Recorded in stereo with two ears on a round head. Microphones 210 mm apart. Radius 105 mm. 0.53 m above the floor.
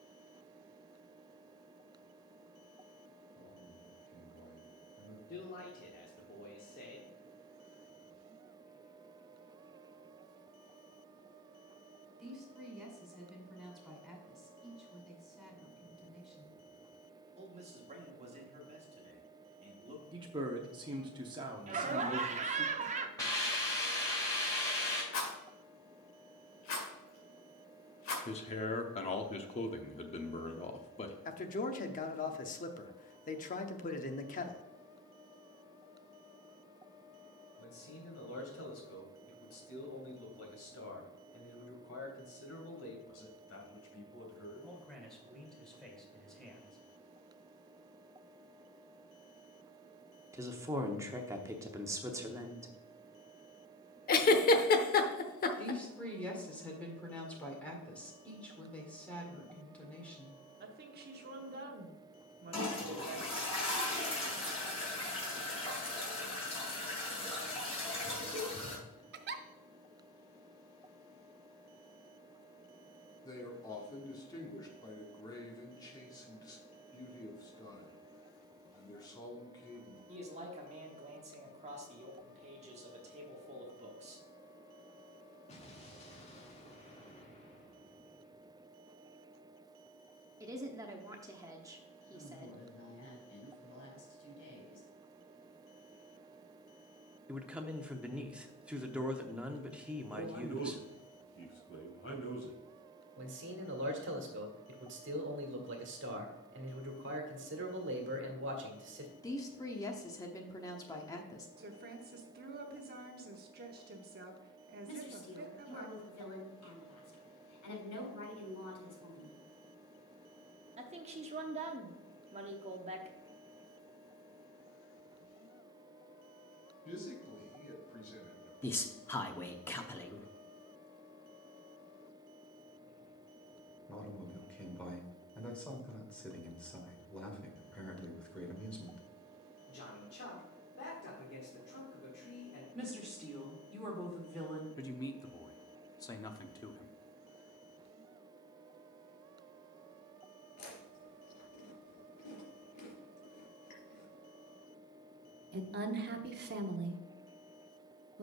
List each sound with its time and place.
3.4 s a man speaking: 35° left (ahead or behind), 2.5 m
5.3 s a man speaking: 40° left (ahead or behind), 1.1 m
12.2 s a woman speaking: centre (ahead or behind), 2.5 m
17.4 s a man speaking: 30° right (ahead or behind), 1.4 m
20.1 s a man speaking: 20° right (ahead or behind), 0.7 m
21.7 s laughter: 30° right (ahead or behind), 0.7 m
23.2 s a hiss: 15° left (ahead or behind), 3 m
25.1 s a rattle: 60° left (ahead or behind), 1.9 m
28.2 s a man speaking: 30° left (ahead or behind), 0.8 m
31.2 s a man speaking: 35° left (ahead or behind), 0.8 m
37.6 s a man speaking: 70° left (ahead or behind), 3 m
43.1 s a man speaking: 65° left (ahead or behind), 2.5 m
44.6 s a man speaking: centre (ahead or behind), 2 m
50.3 s a woman speaking: 15° right (ahead or behind), 0.8 m
54.1 s a giggle: 40° left (ahead or behind), 0.8 m
55.6 s a woman speaking: 5° left (ahead or behind), 2.0 m
60.6 s a woman speaking: 45° right (ahead or behind), 1.0 m
62.5 s a toilet flushing: 25° left (ahead or behind), 3 m
69.1 s a giggle: 45° right (ahead or behind), 0.6 m
73.2 s a man speaking: 15° left (ahead or behind), 1.4 m
80.1 s a man speaking: 30° right (ahead or behind), 1.3 m
85.5 s an explosion: 30° left (ahead or behind), 1.4 m
90.4 s a woman speaking: 15° right (ahead or behind), 0.7 m
92.1 s a woman speaking: 60° left (ahead or behind), 3 m
97.3 s a man speaking: 5° right (ahead or behind), 0.7 m
100.1 s a man speaking: 60° left (ahead or behind), 3.5 m
103.2 s a man speaking: 55° right (ahead or behind), 1.6 m
109.2 s a woman speaking: 15° left (ahead or behind), 1.0 m
111.6 s a woman speaking: 40° right (ahead or behind), 0.9 m
114.9 s a woman speaking: 75° left (ahead or behind), 4 m
120.8 s a woman speaking: 30° right (ahead or behind), 0.8 m
126.8 s a man speaking: 35° left (ahead or behind), 2.5 m
128.6 s a man speaking: 10° left (ahead or behind), 0.6 m
133.9 s a man speaking: 5° left (ahead or behind), 1.7 m
139.7 s a man speaking: 45° left (ahead or behind), 1.7 m
142.8 s a woman speaking: centre (ahead or behind), 1.4 m
144.8 s a man speaking: 15° left (ahead or behind), 0.6 m
150.6 s chewing: 85° left, 3.5 m
155.5 s a woman speaking: 45° right (ahead or behind), 0.8 m